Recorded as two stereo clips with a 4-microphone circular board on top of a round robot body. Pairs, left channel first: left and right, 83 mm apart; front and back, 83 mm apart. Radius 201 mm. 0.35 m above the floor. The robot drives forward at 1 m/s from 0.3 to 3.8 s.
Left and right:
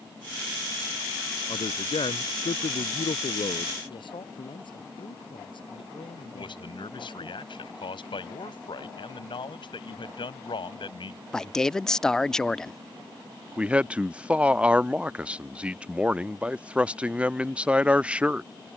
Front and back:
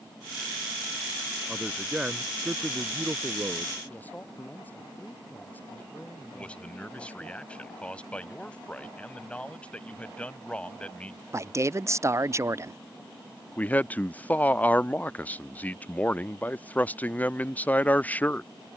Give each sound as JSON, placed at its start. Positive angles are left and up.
{"t": 1.5, "sound": "a man speaking", "azimuth_deg": 95}
{"t": 3.9, "sound": "a man speaking", "azimuth_deg": 70}
{"t": 6.3, "sound": "a man speaking", "azimuth_deg": 75}
{"t": 11.3, "sound": "a man speaking", "azimuth_deg": 165}
{"t": 13.6, "sound": "a man speaking", "azimuth_deg": -40}